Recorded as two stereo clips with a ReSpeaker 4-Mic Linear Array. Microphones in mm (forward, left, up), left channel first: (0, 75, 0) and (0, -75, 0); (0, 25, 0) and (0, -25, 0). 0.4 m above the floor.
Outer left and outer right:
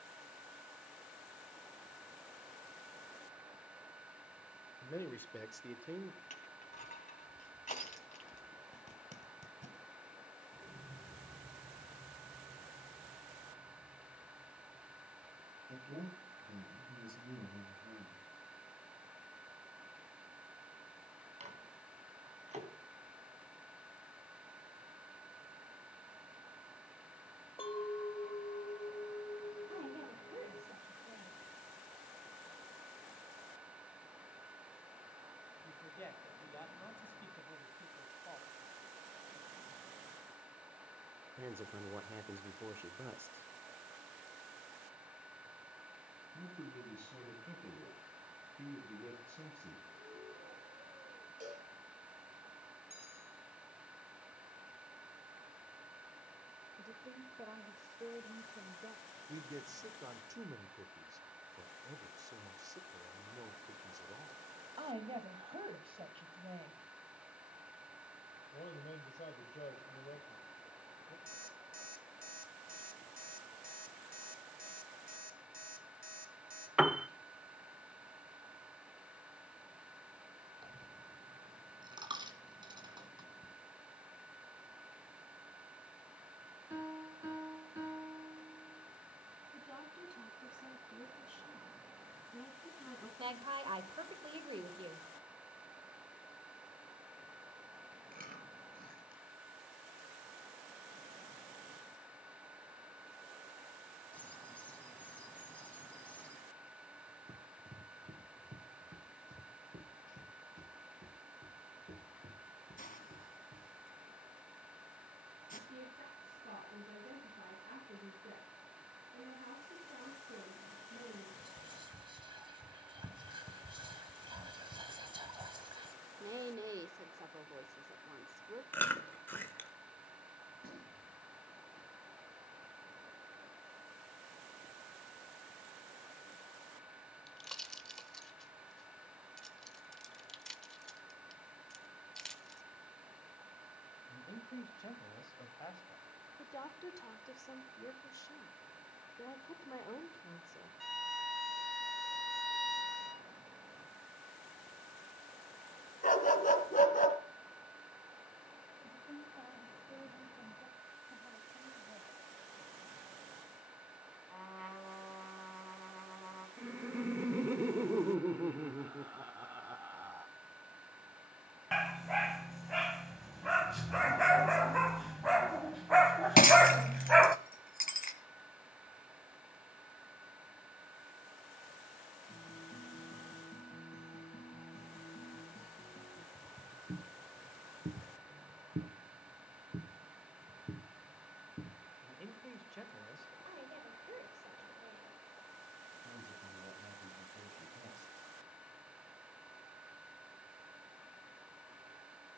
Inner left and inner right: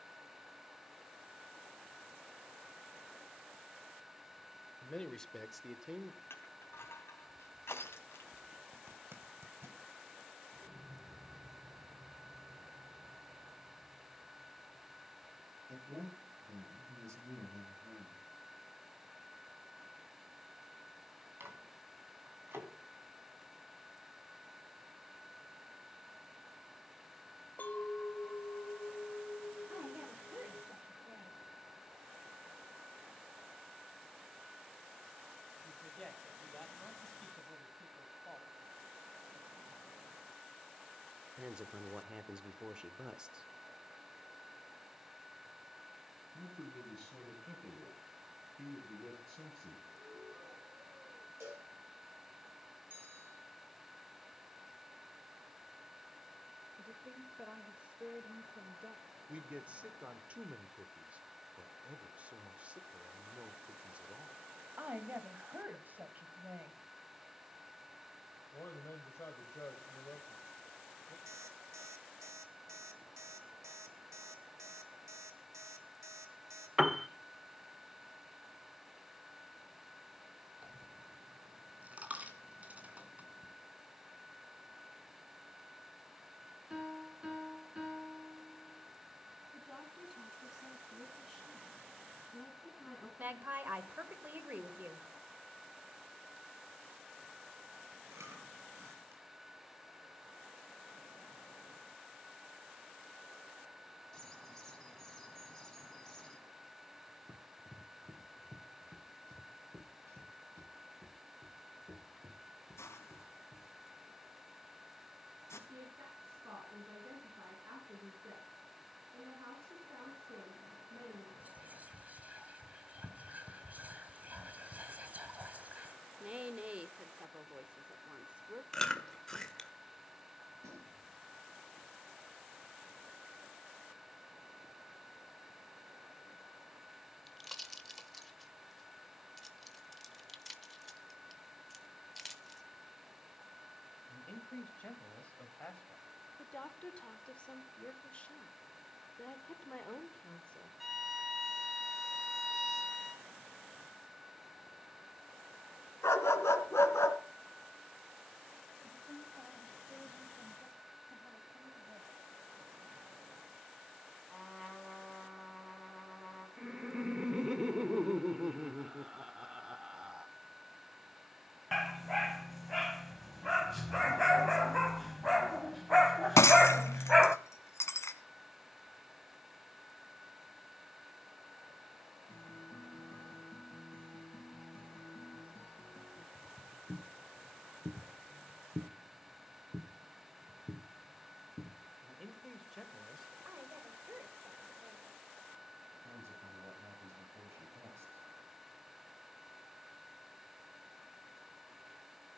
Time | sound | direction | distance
4.8 | a man speaking | 20° left (ahead or behind) | 1.2 m
6.3 | crushing | 60° left (ahead or behind) | 3 m
8.7 | a zipper | 50° right (ahead or behind) | 2 m
10.5 | an explosion | 35° right (ahead or behind) | 9 m
15.7 | a man speaking | 80° right | 9 m
21.4 | a microwave | 50° right (ahead or behind) | 3 m
27.6 | a clink | 40° left (ahead or behind) | 1.1 m
29.7 | a woman speaking | 45° right (ahead or behind) | 8 m
35.6 | a woman speaking | 15° left (ahead or behind) | 2.5 m
41.4 | a man speaking | 15° right (ahead or behind) | 0.8 m
46.3 | a man speaking | 20° right (ahead or behind) | 6.5 m
49.9 | breathing | 85° right | 9.5 m
51.4 | a cowbell | 60° right (ahead or behind) | 8 m
52.9 | a bell | 45° right (ahead or behind) | 4.5 m
56.8 | a woman speaking | 20° right (ahead or behind) | 1.1 m
59.3 | a man speaking | 25° right (ahead or behind) | 0.9 m
64.8 | a woman speaking | 40° right (ahead or behind) | 2.0 m
68.5 | a man speaking | 55° left (ahead or behind) | 1.8 m
71.3 | an alarm clock | 75° right (ahead or behind) | 1.8 m
76.8 | a piano | 5° right (ahead or behind) | 0.7 m
80.6 | a dropped coin | 30° right (ahead or behind) | 2 m
86.7 | a piano | 20° right (ahead or behind) | 5 m
89.5 | a woman speaking | 5° right (ahead or behind) | 5.5 m
93.2 | a woman speaking | 35° right (ahead or behind) | 1.4 m
98.1 | chewing | 75° right (ahead or behind) | 3.5 m
104.1 | a bird | 10° left (ahead or behind) | 3.5 m
107.3 | running footsteps | 45° right (ahead or behind) | 1.5 m
112.8 | a hiss | 65° left (ahead or behind) | 4 m
115.7 | a woman speaking | 65° right (ahead or behind) | 5 m
121.4 | whispering | 35° right (ahead or behind) | 2 m
126.2 | a woman speaking | 25° right (ahead or behind) | 0.9 m
128.7 | chewing | 15° left (ahead or behind) | 1.4 m
130.6 | a gunshot | 80° right | 3.5 m
137.3 | a pop | 5° left (ahead or behind) | 1.3 m
144.1 | a man speaking | 30° left (ahead or behind) | 2.5 m
146.4 | a woman speaking | 25° left (ahead or behind) | 1.2 m
150.8 | a violin | centre (ahead or behind) | 1.8 m
156.0 | a dog barking | 65° left (ahead or behind) | 2 m
158.8 | a woman speaking | 10° right (ahead or behind) | 2 m
164.3 | a trumpet | 5° right (ahead or behind) | 4 m
166.6 | laughter | 15° right (ahead or behind) | 0.8 m
171.7 | a dog barking | centre (ahead or behind) | 0.8 m
176.4 | breaking glass | 70° left (ahead or behind) | 1.6 m
182.3 | a guitar | 40° left (ahead or behind) | 3.5 m
186.3 | footsteps | 35° right (ahead or behind) | 4 m
192.0 | a man speaking | centre (ahead or behind) | 1.7 m
193.4 | a woman speaking | 50° right (ahead or behind) | 2 m
196.0 | a man speaking | 55° right (ahead or behind) | 2.5 m